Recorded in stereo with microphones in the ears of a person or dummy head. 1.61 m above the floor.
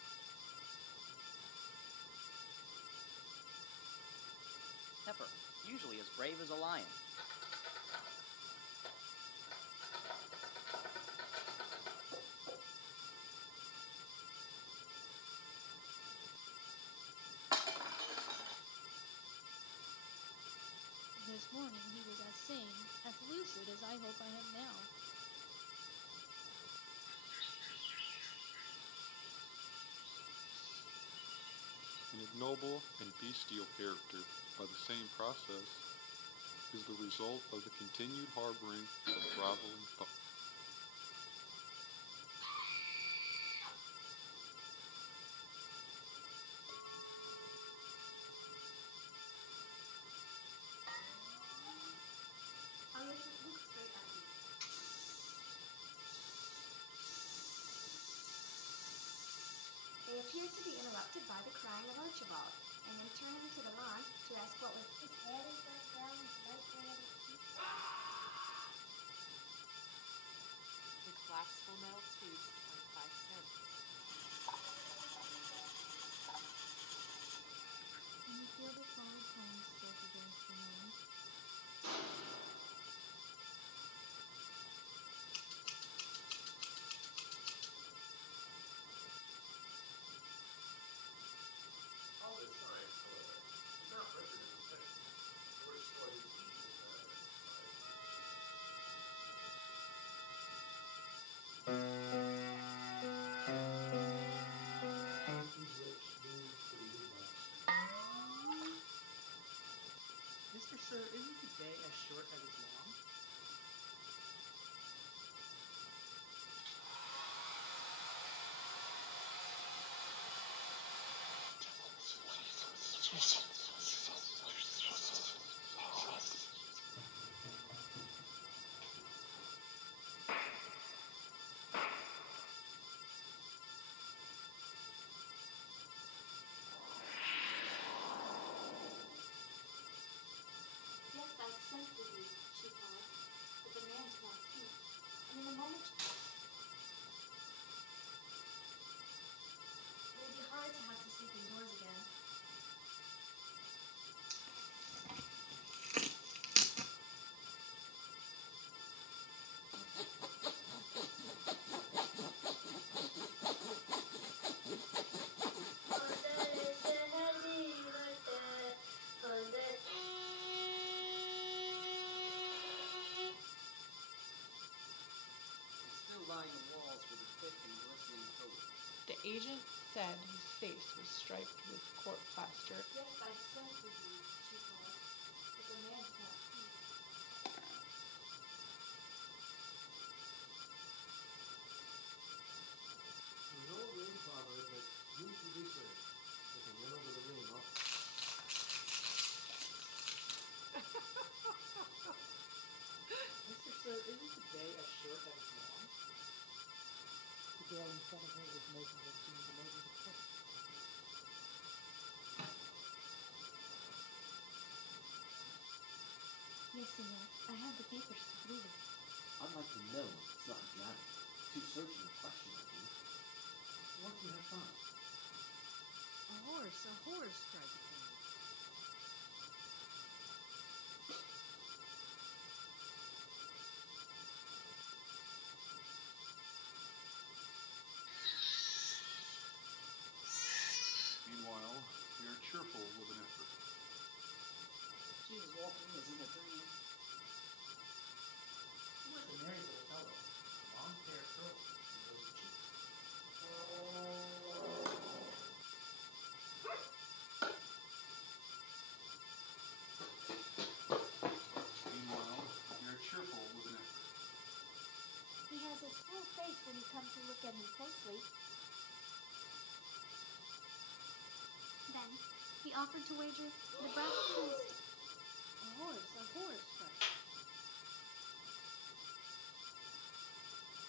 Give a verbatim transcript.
Pepper, usually as brave as a lion. This morning he was as sane, as lucid as I hope I am now. An ignoble and bestial character, by the same process, is the result of the continued harboring of groveling thought. Alyosha, look straight at me. They appeared to be interrupted by the crying of Archibald, and then turning to the lawn to ask what was... His hair is dark brown, light gray at his feet. A collapsible metal tube's twenty-five cents. When you feel the solid palms strike against your nose, all this science, however, is not rendered him impenetrable, nor destroy his ease of manner in society. These lips move for you months. Mister Sir, isn't the day as short as it's long? Yes, I sent for you, she paused, but the man did not speak, and in a moment... It will be hard to have to sleep indoors again. Still line the walls with a thick and glistening coat. The agent said his face was striped with court plaster. Yes, I sent for you, she paused, but the man did not speak. There's an old ring proverb that wouldn't you be served if you went over the ring off. Mister Sir, isn't the day as short as it's long? The girl in front of her was making her kingdom over the cliff. Yes, senor. I have the papers to prove it. I'd like to know if it's not jabbing. Too searching a question, I think. What do you have found? A horse, a horse, cried the queen. Meanwhile, we are cheerful with an effort. She was walking as in a dream. He was a merry little fellow, with long fair curls and rosy cheeks. Meanwhile, we are cheerful with an effort. He has a small face when you come to look at him closely. Then, he offered to wager the brass priest. A horse, a horse, cried.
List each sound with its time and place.
5.1 s a man speaking: 45° left (ahead or behind), 0.5 m
7.2 s a squeak: 20° left (ahead or behind), 4.5 m
12.1 s tapping: 60° right (ahead or behind), 6 m
17.5 s breaking glass: 20° right (ahead or behind), 2 m
21.2 s a woman speaking: 75° left (ahead or behind), 0.6 m
27.1 s a bird: 35° left (ahead or behind), 8 m
32.1 s a man speaking: 35° left (ahead or behind), 0.6 m
39.0 s a bell: 70° left (ahead or behind), 6.5 m
42.4 s a scream: 25° right (ahead or behind), 2 m
46.7 s a clink: 65° left (ahead or behind), 2 m
50.9 s a bell: 65° right (ahead or behind), 2.5 m
52.9 s a woman speaking: 70° right (ahead or behind), 3 m
54.6 s a running tap: 30° left (ahead or behind), 7 m
60.1 s a woman speaking: 85° right, 1.5 m
65.0 s a woman speaking: 25° left (ahead or behind), 7.5 m
67.5 s a scream: 40° right (ahead or behind), 3 m
71.0 s a woman speaking: 35° left (ahead or behind), 0.8 m
74.0 s cutlery clinking: 15° left (ahead or behind), 0.9 m
78.3 s a woman speaking: 70° right (ahead or behind), 0.9 m
81.8 s an explosion: 85° right, 6 m
85.3 s scissors: 35° left (ahead or behind), 9 m
92.2 s a woman speaking: 70° right (ahead or behind), 6.5 m
97.8 s a trumpet: 70° right (ahead or behind), 0.5 m
101.7 s a piano: 65° left (ahead or behind), 1.5 m
105.5 s a man speaking: 60° right (ahead or behind), 3 m
107.7 s a bell: 50° right (ahead or behind), 0.7 m
110.5 s a man speaking: 60° right (ahead or behind), 1.5 m
116.6 s a hair dryer: 55° right (ahead or behind), 1.4 m
121.6 s whispering: 40° left (ahead or behind), 0.6 m
126.9 s running footsteps: 5° left (ahead or behind), 5.5 m; by 129.5 s 20° left (ahead or behind), 7 m
130.3 s a gunshot: 65° left (ahead or behind), 0.7 m
136.7 s a whoosh: 40° left (ahead or behind), 8.5 m
141.1 s a woman speaking: 60° left (ahead or behind), 5 m
146.0 s dishes clattering: 55° right (ahead or behind), 6 m
150.2 s a woman speaking: 30° left (ahead or behind), 8 m
154.3 s tearing paper: 35° right (ahead or behind), 0.9 m
159.7 s sawing: 15° left (ahead or behind), 1.0 m
165.9 s singing: 80° right, 6.5 m
169.8 s a violin: 30° right (ahead or behind), 4 m
175.8 s a man speaking: 75° right (ahead or behind), 1.9 m
179.1 s a woman speaking: 30° left (ahead or behind), 1.1 m
182.9 s a woman speaking: 85° right, 7 m
187.4 s a dropped coin: 55° left (ahead or behind), 2.0 m
193.5 s a man speaking: 10° right (ahead or behind), 4 m
197.8 s crumpling: 5° right (ahead or behind), 4 m
200.7 s a giggle: 50° right (ahead or behind), 0.6 m
203.5 s a man speaking: 20° left (ahead or behind), 3 m
207.6 s a man speaking: 30° right (ahead or behind), 0.9 m
212.4 s a microwave: 35° right (ahead or behind), 2 m
216.7 s a woman speaking: 50° left (ahead or behind), 2 m
219.4 s a man speaking: 15° left (ahead or behind), 2.5 m
226.3 s a woman speaking: 45° right (ahead or behind), 0.6 m
231.1 s a snare drum: 80° right, 7 m
238.1 s a baby crying: 50° left (ahead or behind), 3 m
241.2 s a man speaking: 10° right (ahead or behind), 1.6 m
245.2 s a woman speaking: 25° right (ahead or behind), 2.5 m
249.0 s a man speaking: 70° right (ahead or behind), 6 m
253.4 s a squeak: 40° right (ahead or behind), 0.9 m
254.8 s chopping: 55° right (ahead or behind), 2.5 m
256.6 s a dog barking: 15° right (ahead or behind), 1.9 m
260.0 s running footsteps: 25° left (ahead or behind), 6 m; by 262.8 s 15° right (ahead or behind), 3.5 m
261.9 s a man speaking: 30° left (ahead or behind), 8.5 m
265.5 s a woman speaking: 15° right (ahead or behind), 1.4 m
271.9 s a woman speaking: 85° right, 0.8 m
273.7 s breathing: 35° left (ahead or behind), 2 m
275.6 s a woman speaking: 20° right (ahead or behind), 1.0 m
277.0 s a clap: 40° left (ahead or behind), 3.5 m